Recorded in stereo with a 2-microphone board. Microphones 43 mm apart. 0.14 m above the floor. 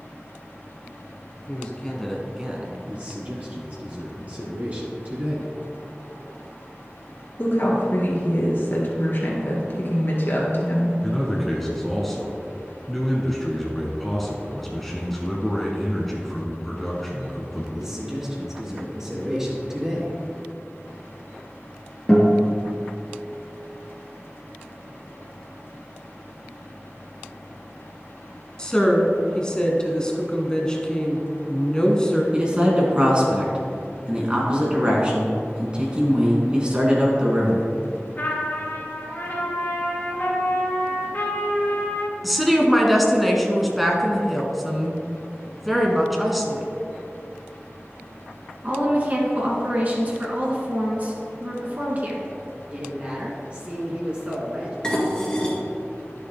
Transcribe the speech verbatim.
He was a candidate again. His suggestions deserve consideration today. Look how pretty he is, said Grushenka, taking Mitya up to him. In other cases also, new industries are made possible as machines liberate energy from the production of them. His suggestions deserve consideration today. Sir, he said to the Skookumvich king, no, sir. He decided to prospect in the opposite direction, and taking wing, he started up the river. The city of my destination was back in the hills and very much isolated. All the mechanical operations for all the forms were performed here. Didn't matter, seeing he was so red.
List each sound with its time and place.
1.5 s a man speaking: 35° left (ahead or behind), 1.2 m; by 2.8 s 35° right (ahead or behind), 1.2 m
2.9 s a man speaking: 35° right (ahead or behind), 1.8 m
7.4 s a woman speaking: 55° left (ahead or behind), 2.5 m
11.0 s a man speaking: 5° left (ahead or behind), 1.1 m
17.7 s a man speaking: 10° right (ahead or behind), 2.5 m
22.1 s a guitar: 15° left (ahead or behind), 2.5 m
28.6 s a woman speaking: 20° left (ahead or behind), 1.1 m
32.3 s a man speaking: 25° right (ahead or behind), 1.6 m
38.2 s a trumpet: 50° left (ahead or behind), 2.5 m
42.2 s a woman speaking: centre (ahead or behind), 1.1 m
48.6 s a woman speaking: 40° right (ahead or behind), 1.8 m
52.7 s a woman speaking: 30° right (ahead or behind), 1.8 m
54.8 s dishes clattering: 15° left (ahead or behind), 1.8 m